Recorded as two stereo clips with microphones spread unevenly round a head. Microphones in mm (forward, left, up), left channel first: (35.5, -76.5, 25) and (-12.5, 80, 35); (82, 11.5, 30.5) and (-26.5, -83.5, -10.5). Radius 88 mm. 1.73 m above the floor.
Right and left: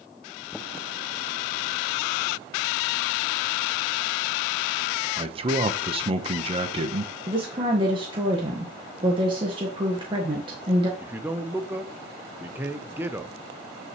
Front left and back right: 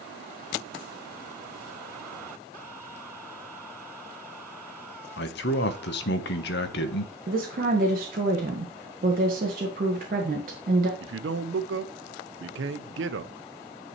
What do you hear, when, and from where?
5.2 s a man speaking: 50° left, 1.0 m
7.3 s a woman speaking: 170° left, 1.3 m
11.0 s a man speaking: 175° right, 0.7 m